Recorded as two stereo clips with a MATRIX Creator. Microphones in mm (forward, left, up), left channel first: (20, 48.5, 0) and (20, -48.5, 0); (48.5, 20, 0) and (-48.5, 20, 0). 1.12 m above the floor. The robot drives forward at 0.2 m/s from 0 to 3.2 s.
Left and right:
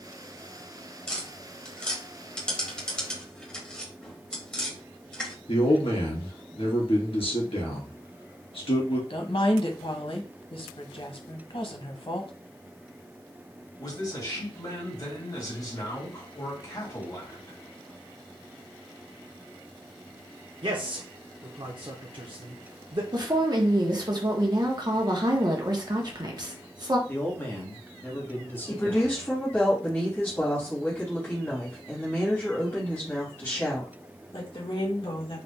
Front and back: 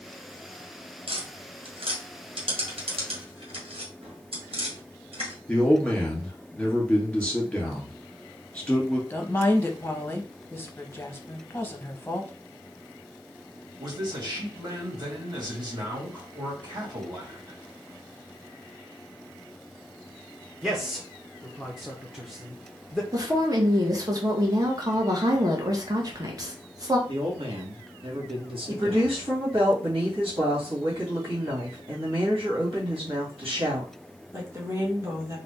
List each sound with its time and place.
1.1 s tapping: 170° left, 1.2 m
5.5 s a man speaking: 80° left, 2.0 m
9.1 s a woman speaking: 70° left, 0.9 m
13.8 s a man speaking: 135° left, 2 m
20.6 s a man speaking: 90° right, 0.6 m
23.1 s a woman speaking: 130° right, 1.1 m
27.1 s a man speaking: 160° left, 1.3 m
28.7 s a woman speaking: 155° left, 1.7 m
34.3 s a woman speaking: 120° left, 1.7 m